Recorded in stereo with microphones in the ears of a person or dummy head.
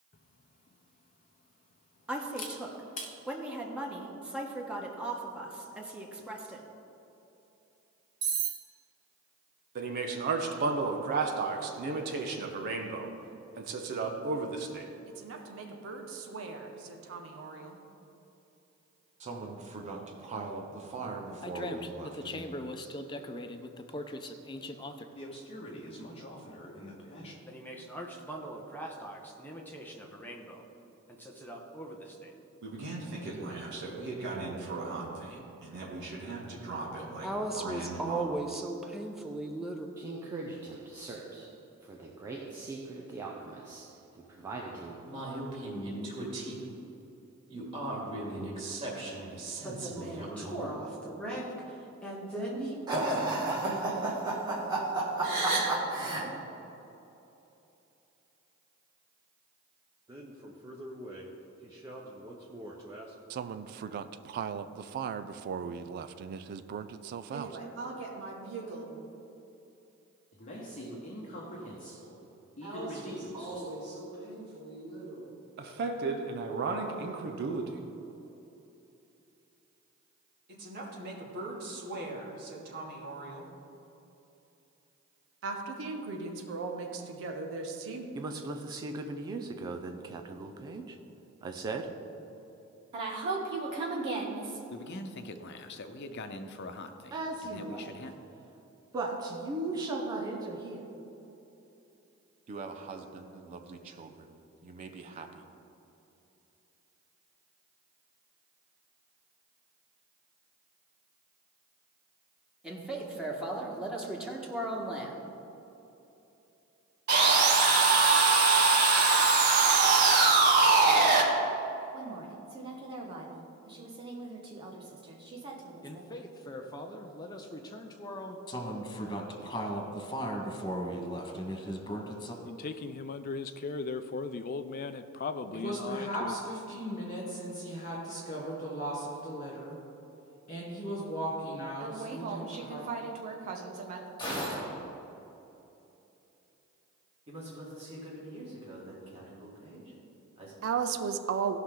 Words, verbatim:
I say took. When we had money, Cypher got it off of us, as he expressed it. Then he makes an arched bundle of grass stalks in imitation of a rainbow, and sets it up over the snake. It's enough to make a bird swear, said Tommy Oriole. Someone forgot to pile up the fire before I dreamt that the chamber was still decorated with the portraits of ancient authors. The obscurity is much oftener in the dimension. Then he makes an arched bundle of grass stalks in imitation of a rainbow, and sets it up over the snake. We began to think at last that we had got in for a hot thing, and that we should have to drop it like Alice was always so painfully literal. She encouraged him to search for the great secret of the alchemists, and provided him my opinion to a T. You are really an exceptionally sensible man. Tore off the rack, and then he... Then, from further away, he shouted once more to ask... Someone forgot to pile up the fire before we left, and it has burnt itself out. Anyway, I'll get my bugle. It may seem incomprehensible, even with these always so painfully literal. Affected in ironic incredulity. It's enough to make a bird swear, said Tommy Oriole. After the ingredients were all mixed together, there seemed... You must have left the sea a good many years ago, then, Captain Littlepage. I said. And I hope you will come again, Miss... We began to think at last that we had got in for a hot thing, As and that we should have. But you shall not enter here. You have a husband and lovely children. You may be happy. In faith, fair father, let us return to our own land. One morning, soon after their arrival, as she was sitting with her two elder sisters, she said to them, In faith, fair father, let us return to our own... Someone forgot to pile up the fire before we left, and it has burnt itself. In taking him under his care, therefore, the old man had probably... It was perhaps fifteen minutes since he had discovered the loss of the letter. And he was walking out. On the way home, she confided to her cousins about the... You must have left the sea a good many years ago, then, Captain Littlepage. I... Alice was all...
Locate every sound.
0.1 s a camera shutter: 45° left (ahead or behind), 1.0 m
2.1 s a woman speaking: 10° right (ahead or behind), 1.4 m
8.2 s cutlery clinking: 30° right (ahead or behind), 1.5 m
9.8 s a man speaking: 60° right (ahead or behind), 1.0 m
15.1 s a woman speaking: 85° right, 1.4 m
19.2 s a man speaking: 40° right (ahead or behind), 1.2 m
21.4 s a man speaking: 25° left (ahead or behind), 0.8 m
25.1 s a man speaking: 35° left (ahead or behind), 1.7 m
27.5 s a man speaking: 10° left (ahead or behind), 1.0 m
32.6 s a man speaking: 70° right (ahead or behind), 2.5 m
37.2 s a woman speaking: 5° right (ahead or behind), 0.8 m
40.0 s a man speaking: 15° right (ahead or behind), 0.6 m
45.0 s a woman speaking: 35° right (ahead or behind), 3 m
49.6 s a woman speaking: 5° left (ahead or behind), 2 m
52.9 s laughter: 20° right (ahead or behind), 2 m
55.2 s a gasp: 65° right (ahead or behind), 2.5 m
60.1 s a man speaking: 20° right (ahead or behind), 1.0 m
63.3 s a man speaking: 60° right (ahead or behind), 0.5 m
67.3 s a woman speaking: 75° right (ahead or behind), 2.5 m
70.3 s a man speaking: 40° left (ahead or behind), 1.3 m
72.6 s a woman speaking: 25° right (ahead or behind), 3.5 m
75.6 s a man speaking: 70° right (ahead or behind), 0.9 m
80.5 s a woman speaking: 65° right (ahead or behind), 2.5 m
85.4 s a woman speaking: 80° right, 1.3 m
88.2 s a man speaking: 25° right (ahead or behind), 0.5 m
92.9 s a woman speaking: 35° right (ahead or behind), 1.0 m
94.7 s a man speaking: 65° left (ahead or behind), 0.8 m
97.1 s a woman speaking: 20° right (ahead or behind), 0.9 m
102.5 s a man speaking: 40° right (ahead or behind), 0.7 m
112.6 s a man speaking: 5° right (ahead or behind), 1.6 m
117.1 s sawing: 55° right (ahead or behind), 2 m
121.9 s a woman speaking: 30° right (ahead or behind), 1.4 m
125.8 s a man speaking: 20° left (ahead or behind), 0.6 m
128.5 s a man speaking: 20° left (ahead or behind), 1.6 m
132.4 s a man speaking: 45° left (ahead or behind), 0.5 m
135.5 s a woman speaking: 45° left (ahead or behind), 3 m
141.8 s a woman speaking: 45° right (ahead or behind), 1.2 m
144.2 s a gunshot: 25° left (ahead or behind), 2.5 m
147.3 s a man speaking: 35° right (ahead or behind), 3 m
150.6 s a woman speaking: 85° right, 0.6 m